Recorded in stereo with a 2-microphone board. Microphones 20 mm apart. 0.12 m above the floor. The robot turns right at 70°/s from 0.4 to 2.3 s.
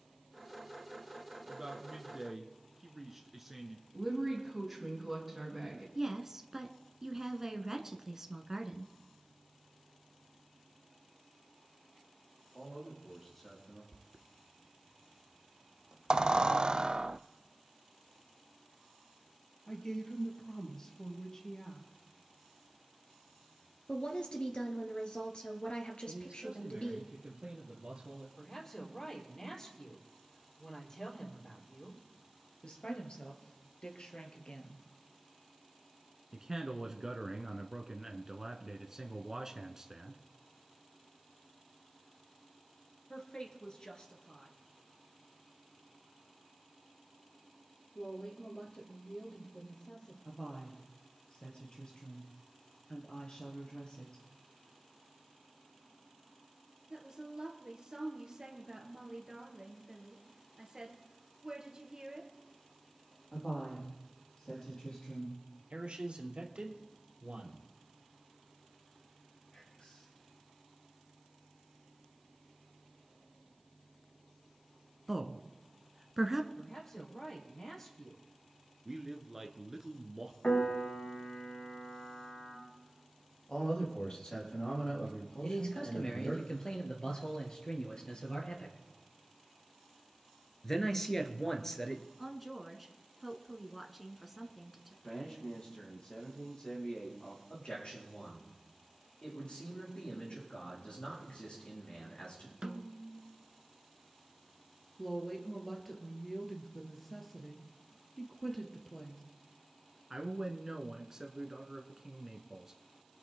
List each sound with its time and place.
1.4 s a man speaking: 30° right (ahead or behind), 1.4 m; by 3.8 s 10° right (ahead or behind), 1.4 m
3.9 s a woman speaking: centre (ahead or behind), 5.5 m
6.0 s a woman speaking: 20° right (ahead or behind), 1.1 m
12.5 s a man speaking: 20° left (ahead or behind), 6.5 m
13.9 s a squeak: 40° right (ahead or behind), 0.6 m
19.7 s a woman speaking: 25° left (ahead or behind), 3 m
23.9 s a woman speaking: 50° left (ahead or behind), 2.0 m
26.1 s a man speaking: 50° right (ahead or behind), 2.5 m
28.4 s a woman speaking: 25° left (ahead or behind), 4 m
32.6 s a woman speaking: 60° left (ahead or behind), 2.5 m
36.3 s a man speaking: 20° right (ahead or behind), 1.1 m
43.1 s a woman speaking: 40° left (ahead or behind), 2.5 m
48.0 s a woman speaking: 45° left (ahead or behind), 3 m
50.2 s a woman speaking: 45° left (ahead or behind), 3 m
56.9 s a woman speaking: 30° right (ahead or behind), 3 m
63.3 s a woman speaking: 45° left (ahead or behind), 5 m
65.7 s a man speaking: 65° right (ahead or behind), 3 m
69.5 s whispering: 55° left (ahead or behind), 6 m
75.1 s a woman speaking: 10° right (ahead or behind), 1.1 m
76.6 s a woman speaking: 45° left (ahead or behind), 3.5 m
78.8 s a man speaking: 10° right (ahead or behind), 1.4 m
80.4 s a piano: 75° left (ahead or behind), 7 m
83.5 s a man speaking: 45° left (ahead or behind), 5 m
85.4 s a man speaking: 40° left (ahead or behind), 3 m
90.6 s a man speaking: 15° left (ahead or behind), 1.5 m
92.2 s a woman speaking: centre (ahead or behind), 1.5 m
95.0 s a man speaking: 40° left (ahead or behind), 4 m
97.5 s a man speaking: 60° left (ahead or behind), 7.5 m
102.6 s a snare drum: 40° right (ahead or behind), 1.3 m
105.0 s a woman speaking: 10° left (ahead or behind), 2 m
110.1 s a man speaking: 25° right (ahead or behind), 1.2 m